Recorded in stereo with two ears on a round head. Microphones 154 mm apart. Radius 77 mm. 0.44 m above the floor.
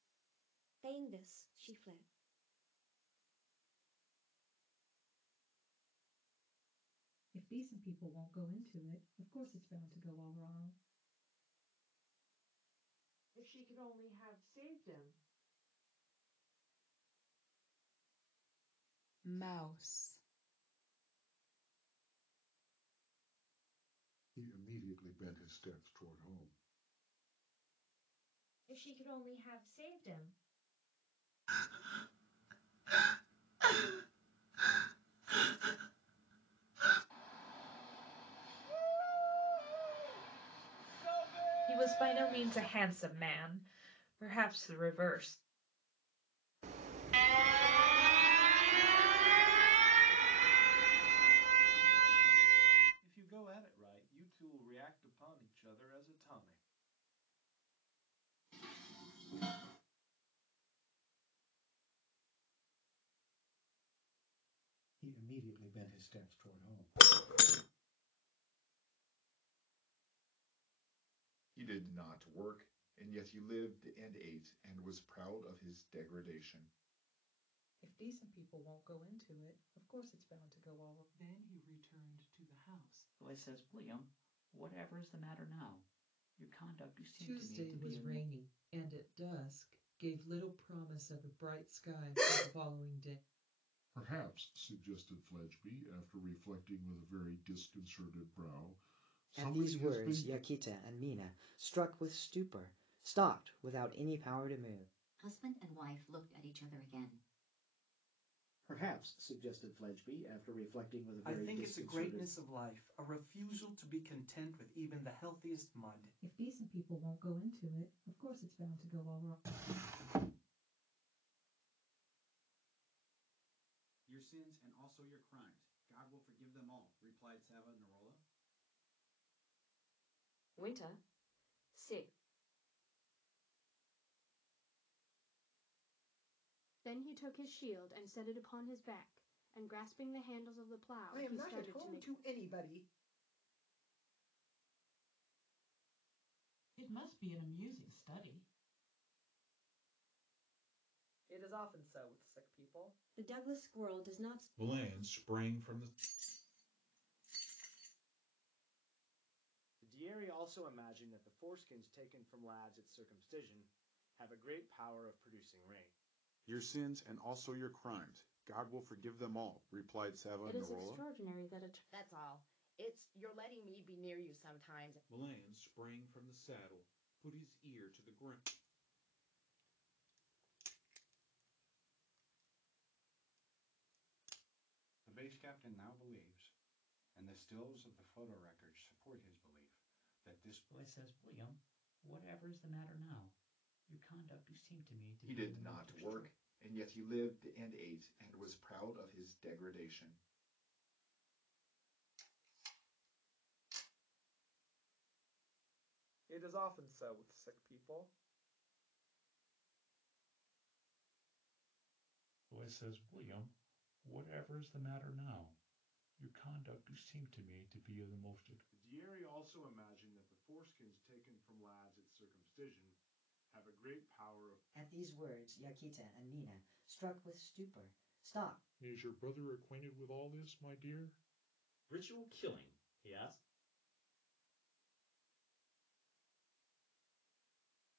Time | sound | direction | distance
0.8 | a woman speaking | 40° right (ahead or behind) | 1.0 m
7.3 | a woman speaking | 10° left (ahead or behind) | 5 m
13.3 | a woman speaking | 20° right (ahead or behind) | 3 m
19.2 | a woman speaking | 15° left (ahead or behind) | 1.0 m
24.4 | a man speaking | 20° left (ahead or behind) | 1.5 m
28.7 | a woman speaking | 40° left (ahead or behind) | 3 m
31.5 | crying | 75° right (ahead or behind) | 1.3 m
37.1 | a shout | 10° left (ahead or behind) | 3.5 m
41.7 | a woman speaking | 5° left (ahead or behind) | 2 m
46.6 | an alarm | 40° right (ahead or behind) | 0.5 m
53.0 | a man speaking | 5° left (ahead or behind) | 3 m
58.5 | dishes clattering | 5° left (ahead or behind) | 2.5 m
65.0 | a man speaking | 30° left (ahead or behind) | 3 m
67.0 | breaking glass | 70° left (ahead or behind) | 0.7 m
71.6 | a man speaking | 5° left (ahead or behind) | 2.5 m
77.8 | a woman speaking | 25° left (ahead or behind) | 2 m
81.1 | a woman speaking | 15° right (ahead or behind) | 4 m
83.2 | a man speaking | 10° left (ahead or behind) | 3 m
87.2 | a woman speaking | 35° right (ahead or behind) | 2.5 m
92.2 | a gasp | 5° left (ahead or behind) | 0.9 m
94.0 | a man speaking | 5° right (ahead or behind) | 3.5 m
99.4 | a man speaking | 30° right (ahead or behind) | 0.8 m
105.2 | a woman speaking | 5° right (ahead or behind) | 5 m
108.7 | a man speaking | 15° left (ahead or behind) | 2.5 m
111.2 | a man speaking | 10° left (ahead or behind) | 3 m
116.2 | a woman speaking | 30° right (ahead or behind) | 3.5 m
119.5 | a drawer | 15° right (ahead or behind) | 0.6 m
124.1 | a man speaking | centre (ahead or behind) | 5 m
130.6 | a woman speaking | 20° left (ahead or behind) | 2.5 m
136.8 | a woman speaking | 20° left (ahead or behind) | 0.8 m
141.1 | a man speaking | 30° left (ahead or behind) | 2.0 m
146.8 | a woman speaking | 30° left (ahead or behind) | 4 m
151.3 | a woman speaking | 10° right (ahead or behind) | 2.5 m
153.2 | a woman speaking | 35° right (ahead or behind) | 1.2 m
154.6 | a man speaking | 40° right (ahead or behind) | 1.6 m
156.0 | keys jangling | 10° right (ahead or behind) | 2.5 m
159.8 | a man speaking | 25° right (ahead or behind) | 1.3 m
166.5 | a man speaking | 20° right (ahead or behind) | 0.7 m
170.5 | a woman speaking | 20° left (ahead or behind) | 1.6 m
171.9 | a woman speaking | 5° left (ahead or behind) | 1.6 m
175.1 | a man speaking | 35° left (ahead or behind) | 1.0 m
178.5 | a crack | 15° right (ahead or behind) | 0.9 m
185.1 | a man speaking | 5° left (ahead or behind) | 3 m
190.7 | a man speaking | 40° left (ahead or behind) | 2 m
195.3 | a man speaking | 10° left (ahead or behind) | 3 m
202.2 | a camera shutter | 20° right (ahead or behind) | 2.5 m
206.3 | a woman speaking | 15° right (ahead or behind) | 1.5 m
212.5 | a man speaking | 40° right (ahead or behind) | 2 m
218.7 | a man speaking | 10° right (ahead or behind) | 4.5 m
224.8 | a man speaking | 20° right (ahead or behind) | 4.5 m
228.8 | a man speaking | 35° left (ahead or behind) | 1.1 m
231.9 | a man speaking | 45° left (ahead or behind) | 1.9 m